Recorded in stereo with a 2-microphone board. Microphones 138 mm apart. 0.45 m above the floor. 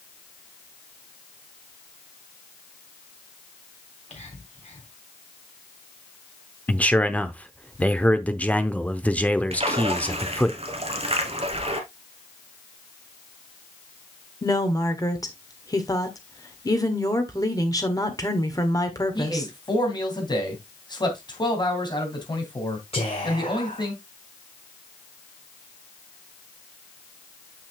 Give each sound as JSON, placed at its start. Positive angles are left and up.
{"t": 4.1, "sound": "whispering", "side_deg": 50, "distance_m": 3.5}
{"t": 6.7, "sound": "a man speaking", "side_deg": 10, "distance_m": 0.8}
{"t": 9.5, "sound": "a splash", "side_deg": -45, "distance_m": 1.3}
{"t": 14.4, "sound": "a woman speaking", "side_deg": 25, "distance_m": 1.4}
{"t": 19.1, "sound": "a man speaking", "side_deg": 30, "distance_m": 2.5}
{"t": 22.9, "sound": "whispering", "side_deg": 45, "distance_m": 2.0}